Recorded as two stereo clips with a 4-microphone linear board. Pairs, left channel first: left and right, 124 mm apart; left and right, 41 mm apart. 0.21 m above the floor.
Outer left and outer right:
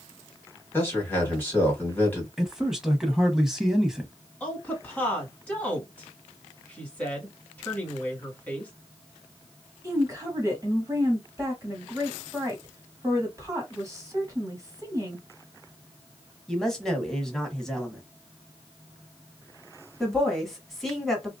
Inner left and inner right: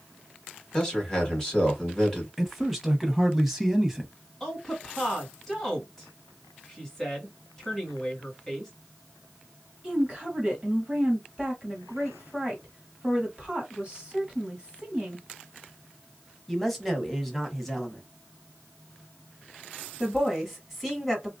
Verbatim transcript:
Esarhaddon himself invented... At first, I could hardly see anything. Oh, Papa, don't, she said, turning away her face. He uncovered it and ran back in a great fright, for the pot was certainly singing. You must know it is not his element. The boys, seeing that the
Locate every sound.
0.7 s a man speaking: 15° left (ahead or behind), 1.6 m
2.4 s a man speaking: 5° right (ahead or behind), 1.0 m
4.4 s a woman speaking: 10° left (ahead or behind), 1.7 m
9.8 s a woman speaking: 25° right (ahead or behind), 1.7 m
16.5 s a woman speaking: 5° left (ahead or behind), 1.0 m
20.0 s a woman speaking: centre (ahead or behind), 1.6 m